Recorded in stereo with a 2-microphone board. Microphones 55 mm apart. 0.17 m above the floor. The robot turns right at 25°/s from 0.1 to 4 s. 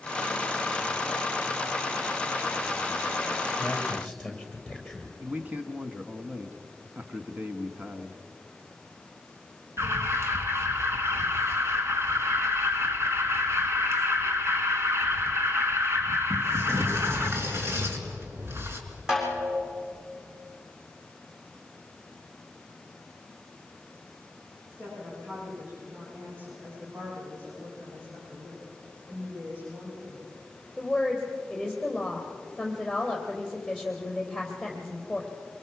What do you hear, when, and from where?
3.6 s a man speaking: 10° left (ahead or behind), 4.5 m; by 5.1 s centre (ahead or behind), 4.5 m
5.2 s a man speaking: 25° right (ahead or behind), 1.3 m
9.8 s an alarm: 45° right (ahead or behind), 1.9 m
16.3 s a sliding door: 45° right (ahead or behind), 2.5 m
19.1 s a snare drum: 10° right (ahead or behind), 7 m
24.7 s a woman speaking: 40° right (ahead or behind), 9 m
30.8 s a woman speaking: centre (ahead or behind), 4.5 m